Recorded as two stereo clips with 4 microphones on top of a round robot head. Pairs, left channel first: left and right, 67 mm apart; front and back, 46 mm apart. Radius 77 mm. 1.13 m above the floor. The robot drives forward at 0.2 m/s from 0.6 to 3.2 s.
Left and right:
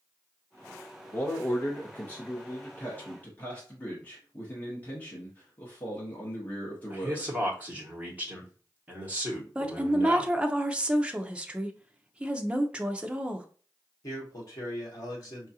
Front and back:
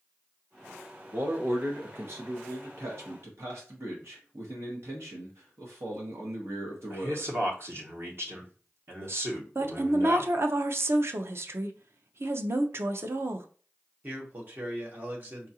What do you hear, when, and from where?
1.1 s a man speaking: 145° left, 0.8 m; by 7.3 s 160° left, 1.2 m
6.9 s a man speaking: 155° right, 1.1 m
9.6 s a woman speaking: 165° right, 0.5 m
14.0 s a man speaking: 135° left, 1.2 m